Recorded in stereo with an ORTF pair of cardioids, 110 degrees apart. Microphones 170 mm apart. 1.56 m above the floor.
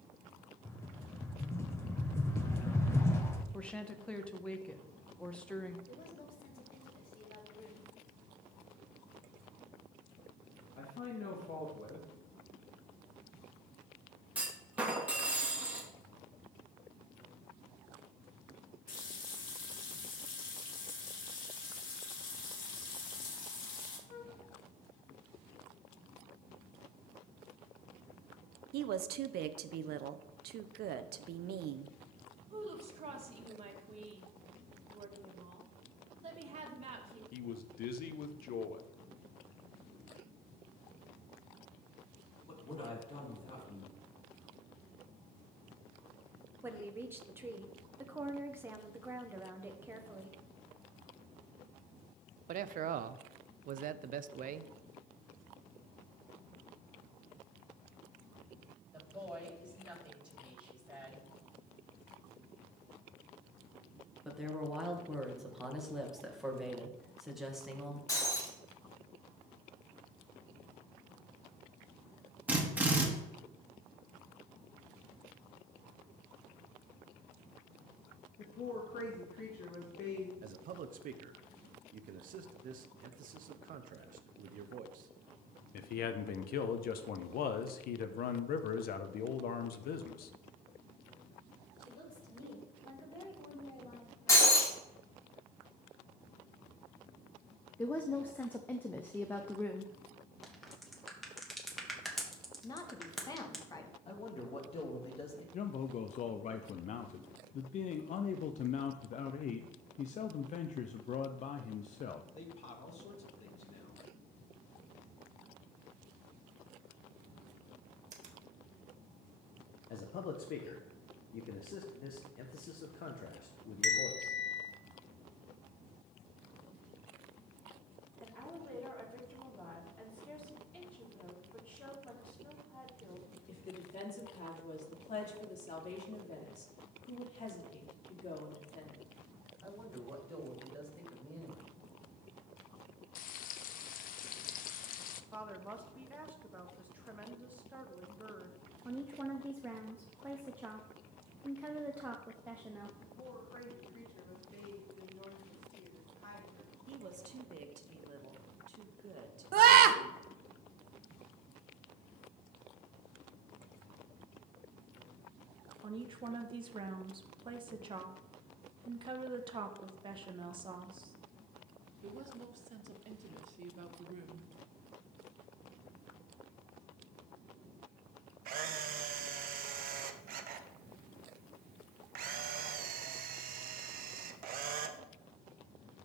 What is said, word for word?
Or Chanticleer to wake it, or stirring. There was no sense of intimacy about the room. I find no fault with it. He was too big to be little, too good to be mean. Who looks crossy to my queen? Working them all. Let me have him out here. He was dizzy with joy. What would I have done without him? When we reached the tree, the coroner examined the ground around it carefully. But after all, was that the best way? The boy is nothing to me, she said. But there were wild words upon his lips that forbade it, suggesting all. The poor, crazy creature was bathed. As a public speaker, you can assist this emphasis of contrast with your voice. If he hadn't been killed just when he was, he'd have run Rivers out of the old arms business. She looks to me like a very ordinary life. There was no sense of intimacy about the room. Not to be found, right? I wonder what Dilworthy does think. Jumbo goes all right when mounted, but being unable to mount without aid, he seldom ventures abroad by himself. They pot all sorts of things now. As a public speaker, you can assist this emphasis of contrast with your voice. An hour later, our victim arrived, and scarce an inch of road, but showed like a snow-clad building. If the defensive path was the pledge for the salvation of Venice, who would hesitate to go and defend it? I wonder what Dilworthy does think of me anyway. Father must be asked about this tremendous, startling bird. On each one of these rounds, place a chalk and cover the top with bechamel. The poor, crazy creature was bathed in enormous tears, hiding her. He was too big to be little, too good to be ah! On each one of these rounds, place a chalk and cover the top with bechamel sauce. There was no sense of intimacy about the room.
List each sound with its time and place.
0.7 s a rattle: 15° left, 1.2 m
3.5 s a woman speaking: 5° left, 1.1 m
5.9 s a woman speaking: 60° left, 2.5 m
10.8 s a man speaking: 50° left, 2 m
14.3 s a clunk: 10° right, 1.8 m
18.9 s a running tap: 60° left, 1.9 m
24.1 s a flute: 60° left, 1.1 m
28.7 s a woman speaking: 70° right, 0.7 m
32.5 s a woman speaking: 40° right, 1.7 m
37.3 s a man speaking: 65° left, 0.9 m
42.5 s a man speaking: 35° left, 4 m
46.6 s a woman speaking: 15° right, 1.1 m
52.5 s a man speaking: 55° right, 0.6 m
58.9 s a woman speaking: 10° right, 3.5 m
64.2 s a man speaking: 5° right, 2.0 m
68.1 s breaking glass: 20° left, 2.0 m
72.5 s a drill: 10° right, 2 m
78.4 s a woman speaking: 55° left, 1.9 m
80.4 s a man speaking: 55° right, 0.7 m
85.7 s a man speaking: 65° left, 1.0 m
91.8 s a woman speaking: 25° left, 4 m
94.3 s breaking glass: 20° left, 2.5 m
97.8 s a woman speaking: 10° left, 0.7 m
100.4 s a crack: straight ahead, 1.6 m
102.6 s a woman speaking: 20° left, 1.4 m
104.0 s a man speaking: 35° left, 2 m
105.5 s a man speaking: 45° left, 0.5 m
112.3 s a man speaking: 40° left, 2 m
118.1 s a finger snap: 45° right, 1.6 m
119.9 s a man speaking: 60° left, 0.9 m
123.8 s a bell: straight ahead, 0.7 m
128.2 s a woman speaking: 10° left, 3.5 m
133.5 s a woman speaking: 45° left, 3 m
139.6 s a man speaking: 15° right, 3 m
143.2 s frying: 55° left, 0.5 m
145.3 s a woman speaking: 10° right, 1.4 m
148.8 s a woman speaking: 10° right, 0.8 m
153.0 s a woman speaking: 25° left, 3 m
156.9 s a woman speaking: 50° right, 1.3 m
159.5 s a scream: 65° right, 0.9 m
165.8 s a woman speaking: 30° right, 1.1 m
172.0 s a woman speaking: 45° right, 1.1 m
178.4 s a camera shutter: 60° right, 0.8 m